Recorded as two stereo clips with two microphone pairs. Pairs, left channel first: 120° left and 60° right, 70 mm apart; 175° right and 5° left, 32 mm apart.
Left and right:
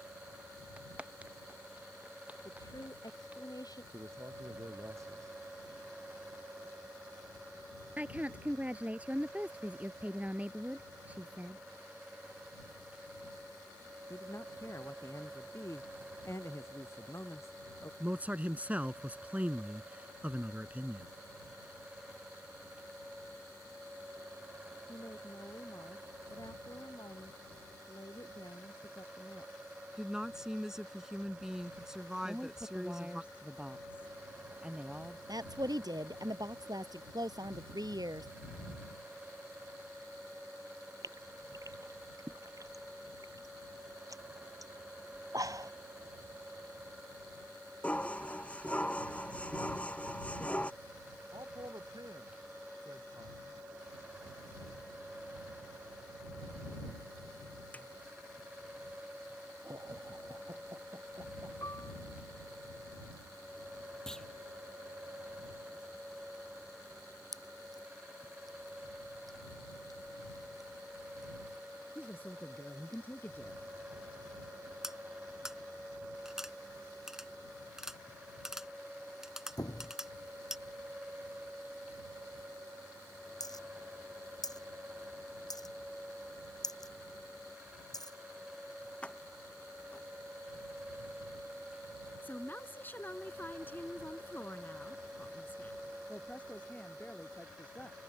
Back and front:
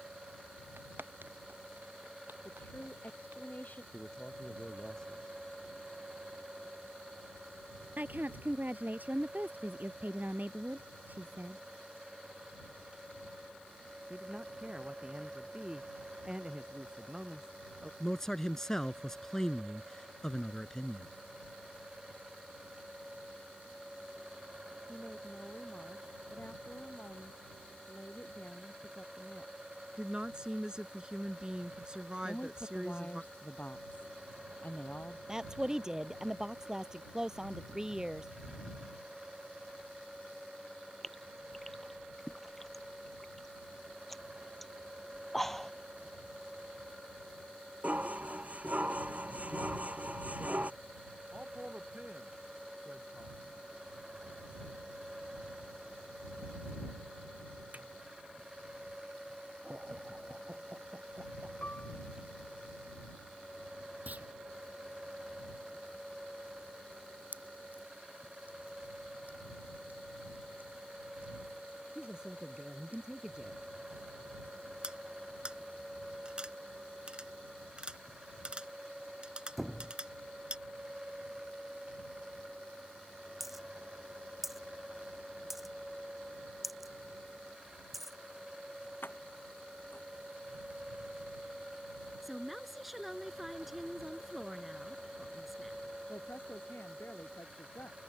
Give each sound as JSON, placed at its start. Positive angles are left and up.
{"t": 0.8, "sound": "footsteps", "azimuth_deg": 15}
{"t": 2.5, "sound": "a woman speaking", "azimuth_deg": 150}
{"t": 3.9, "sound": "a man speaking", "azimuth_deg": -105}
{"t": 8.0, "sound": "a woman speaking", "azimuth_deg": 5}
{"t": 14.1, "sound": "a man speaking", "azimuth_deg": 70}
{"t": 18.0, "sound": "a man speaking", "azimuth_deg": -115}
{"t": 24.9, "sound": "a woman speaking", "azimuth_deg": 145}
{"t": 30.0, "sound": "a woman speaking", "azimuth_deg": 15}
{"t": 32.2, "sound": "a woman speaking", "azimuth_deg": -135}
{"t": 35.3, "sound": "a woman speaking", "azimuth_deg": -65}
{"t": 41.0, "sound": "a gasp", "azimuth_deg": -90}
{"t": 47.8, "sound": "dishes clattering", "azimuth_deg": 45}
{"t": 51.3, "sound": "a man speaking", "azimuth_deg": -45}
{"t": 57.7, "sound": "a snare drum", "azimuth_deg": 50}
{"t": 59.6, "sound": "laughter", "azimuth_deg": -30}
{"t": 61.6, "sound": "a piano", "azimuth_deg": 160}
{"t": 64.1, "sound": "a clunk", "azimuth_deg": 40}
{"t": 67.3, "sound": "a pop", "azimuth_deg": -30}
{"t": 72.0, "sound": "a man speaking", "azimuth_deg": 65}
{"t": 74.8, "sound": "cutlery clinking", "azimuth_deg": 20}
{"t": 79.6, "sound": "a squeak", "azimuth_deg": 95}
{"t": 83.4, "sound": "a dropped coin", "azimuth_deg": 90}
{"t": 89.0, "sound": "keys jangling", "azimuth_deg": -170}
{"t": 92.2, "sound": "a woman speaking", "azimuth_deg": 85}
{"t": 96.1, "sound": "a woman speaking", "azimuth_deg": -170}